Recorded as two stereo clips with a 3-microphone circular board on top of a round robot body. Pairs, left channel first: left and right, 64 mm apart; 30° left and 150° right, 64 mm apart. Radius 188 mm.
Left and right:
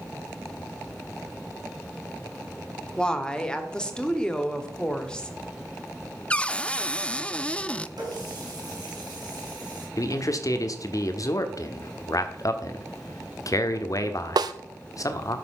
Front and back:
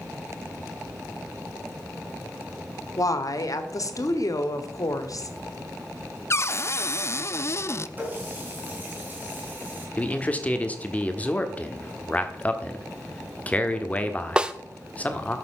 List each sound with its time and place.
3.0 s a woman speaking: 15° left, 1.7 m
6.3 s a cupboard door: 25° left, 0.7 m
8.0 s a running tap: 85° right, 4.5 m
10.0 s a man speaking: 95° left, 1.4 m
14.4 s a snare drum: 75° right, 0.6 m